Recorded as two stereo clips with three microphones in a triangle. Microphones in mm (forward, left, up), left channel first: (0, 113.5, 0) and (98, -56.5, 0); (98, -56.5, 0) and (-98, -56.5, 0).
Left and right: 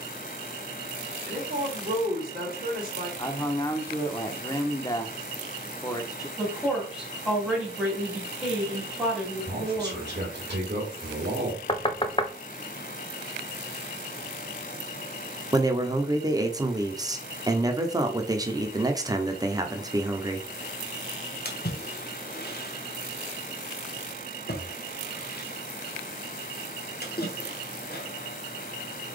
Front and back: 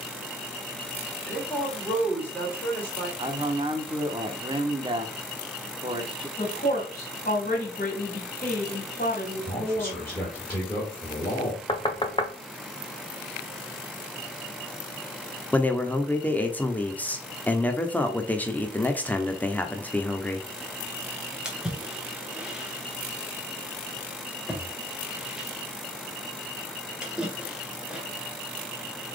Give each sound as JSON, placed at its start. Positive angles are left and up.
{"t": 1.3, "sound": "a woman speaking", "azimuth_deg": -80, "distance_m": 1.9}
{"t": 3.2, "sound": "a man speaking", "azimuth_deg": 165, "distance_m": 0.7}
{"t": 6.4, "sound": "a woman speaking", "azimuth_deg": 25, "distance_m": 2.0}
{"t": 9.5, "sound": "a man speaking", "azimuth_deg": -65, "distance_m": 2.0}
{"t": 11.7, "sound": "knocking", "azimuth_deg": 55, "distance_m": 0.6}
{"t": 15.5, "sound": "a man speaking", "azimuth_deg": -65, "distance_m": 0.7}
{"t": 21.4, "sound": "a splash", "azimuth_deg": 95, "distance_m": 1.2}